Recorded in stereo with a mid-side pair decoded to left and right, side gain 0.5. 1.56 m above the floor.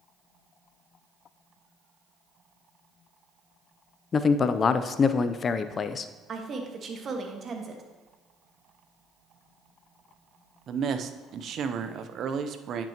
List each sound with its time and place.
4.1 s a man speaking: 45° left, 0.6 m
6.3 s a woman speaking: 40° right, 1.5 m
10.7 s a man speaking: 55° right, 0.7 m